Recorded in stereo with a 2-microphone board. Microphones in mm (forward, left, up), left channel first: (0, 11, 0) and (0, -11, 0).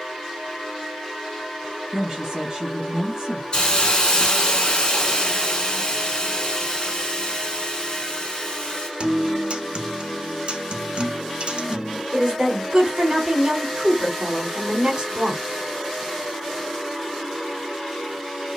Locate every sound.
1.9 s a woman speaking: 20° right (ahead or behind), 1.9 m
3.5 s a hiss: 35° left (ahead or behind), 1.1 m
9.0 s a guitar: 55° right (ahead or behind), 0.6 m
12.1 s a woman speaking: 40° right (ahead or behind), 1.2 m